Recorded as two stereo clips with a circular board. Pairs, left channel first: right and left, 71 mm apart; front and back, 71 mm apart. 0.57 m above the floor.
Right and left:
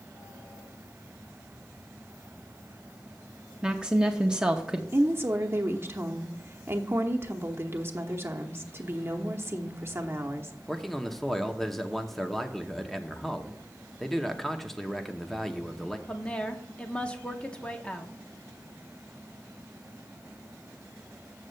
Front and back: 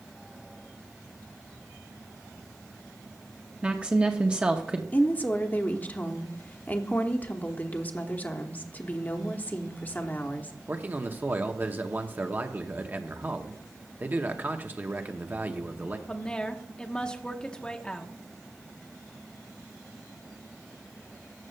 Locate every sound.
3.6 s a woman speaking: 140° left, 0.7 m
4.9 s a woman speaking: 55° left, 1.0 m
10.7 s a man speaking: 175° right, 0.8 m
16.1 s a woman speaking: 50° right, 0.8 m